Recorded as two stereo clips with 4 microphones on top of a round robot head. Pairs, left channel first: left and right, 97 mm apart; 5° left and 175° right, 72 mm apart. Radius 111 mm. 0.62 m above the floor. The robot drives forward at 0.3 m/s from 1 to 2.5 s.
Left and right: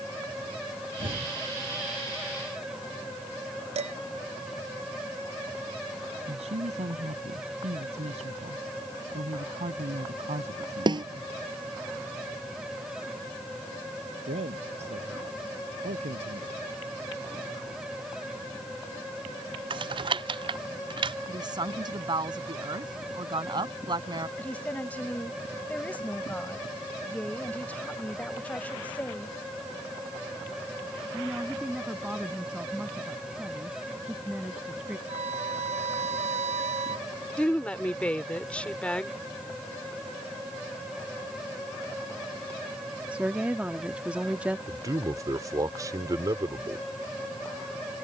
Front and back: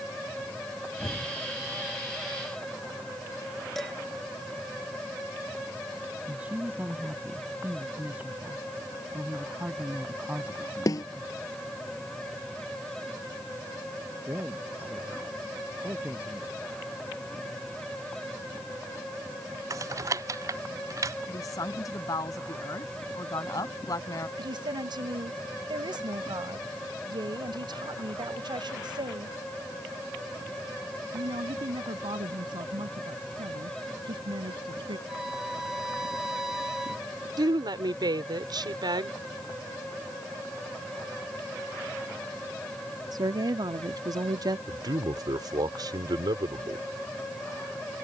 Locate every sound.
1.0 s an explosion: 55° right
3.8 s dishes clattering: 80° right
6.3 s a woman speaking: 105° right
10.9 s a snare drum: 45° right
14.3 s a man speaking: 100° right
19.7 s typing on a keyboard: 130° right
21.3 s a woman speaking: 45° right
24.4 s a woman speaking: 165° left
31.1 s a woman speaking: 170° right
35.1 s a violin: 90° right
37.4 s a woman speaking: 170° left
43.1 s a woman speaking: 165° right
44.7 s a man speaking: 145° right